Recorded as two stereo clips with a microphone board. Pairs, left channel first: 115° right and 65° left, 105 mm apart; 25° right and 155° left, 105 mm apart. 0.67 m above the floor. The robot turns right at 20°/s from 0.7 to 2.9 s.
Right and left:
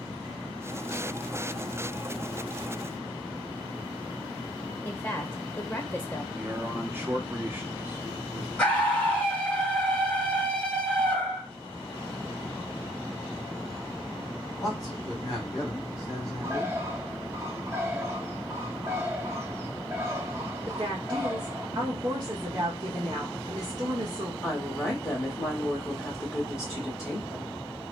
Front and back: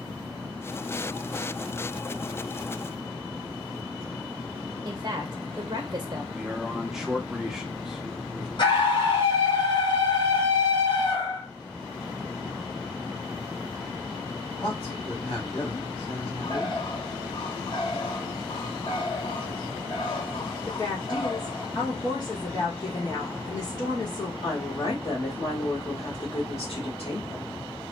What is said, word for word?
In fact, the breakfast bell. We are on short rations. Lots of good Thanksgiving. The fact is, our horse is about given out, and the storm is so... I will write them if my lord will have the goodness to dictate them.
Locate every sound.
4.8 s a woman speaking: straight behind, 0.6 m
6.3 s a man speaking: 80° left, 0.6 m
8.6 s a scream: 40° right, 1.9 m
14.6 s a man speaking: 60° right, 2.0 m
16.4 s a bird: 5° left, 0.8 m
20.7 s a woman speaking: 30° left, 1.0 m
24.4 s a woman speaking: 50° right, 1.5 m